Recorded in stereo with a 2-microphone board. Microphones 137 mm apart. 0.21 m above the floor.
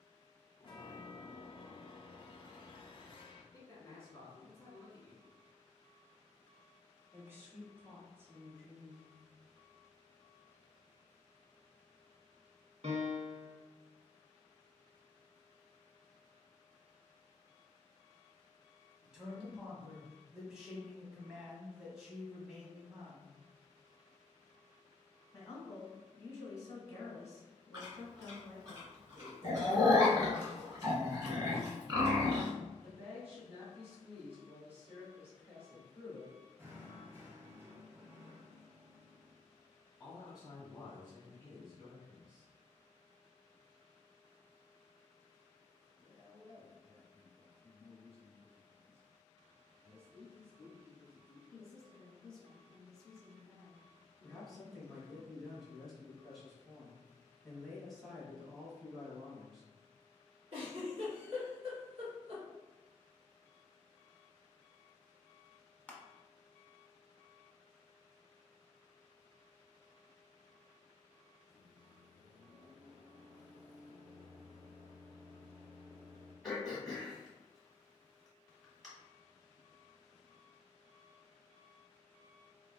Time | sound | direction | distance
0.6 | a chime | 40° left (ahead or behind) | 0.5 m
3.5 | a man speaking | 25° left (ahead or behind) | 1.3 m
7.1 | a woman speaking | 15° right (ahead or behind) | 1.0 m
12.8 | a piano | 55° right (ahead or behind) | 0.6 m
19.0 | a man speaking | 5° right (ahead or behind) | 1.0 m
25.3 | a woman speaking | 15° left (ahead or behind) | 1.3 m
27.7 | chewing | 30° right (ahead or behind) | 1.5 m
32.8 | a woman speaking | 40° right (ahead or behind) | 2.0 m
36.6 | knocking | 15° right (ahead or behind) | 0.9 m
40.0 | a man speaking | centre (ahead or behind) | 1.7 m
46.0 | a man speaking | 20° right (ahead or behind) | 1.5 m
51.5 | a woman speaking | 5° left (ahead or behind) | 1.0 m
54.2 | a man speaking | centre (ahead or behind) | 1.2 m
60.5 | a giggle | 50° right (ahead or behind) | 1.2 m
65.9 | crushing | 10° left (ahead or behind) | 0.6 m
71.5 | a microwave | 5° right (ahead or behind) | 0.9 m
76.4 | throat clearing | centre (ahead or behind) | 1.4 m